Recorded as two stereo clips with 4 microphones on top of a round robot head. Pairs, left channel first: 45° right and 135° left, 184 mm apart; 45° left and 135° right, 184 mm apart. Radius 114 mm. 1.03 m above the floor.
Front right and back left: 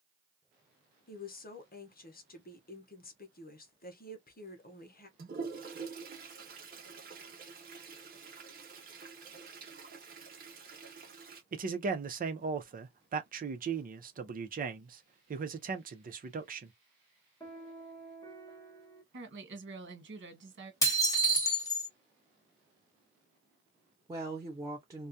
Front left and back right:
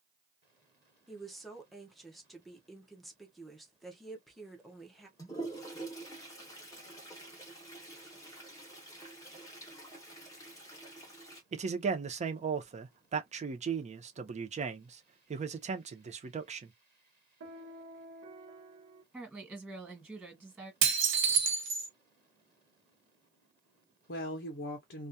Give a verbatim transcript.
He was so anxious to be inconspicuous that he appeared only half... It is again the same author, that true genius, W. James, who has attempted this reduction. Apparently Israel and Judah desire... Well, he walked and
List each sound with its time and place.
1.1 s a woman speaking: 45° right, 0.9 m
5.2 s a toilet flushing: 110° left, 0.8 m
11.5 s a man speaking: 175° left, 0.9 m
17.4 s a piano: 115° right, 1.0 m
19.1 s a woman speaking: 145° left, 1.5 m
20.8 s dishes clattering: 115° right, 1.0 m
24.1 s a woman speaking: 65° left, 0.8 m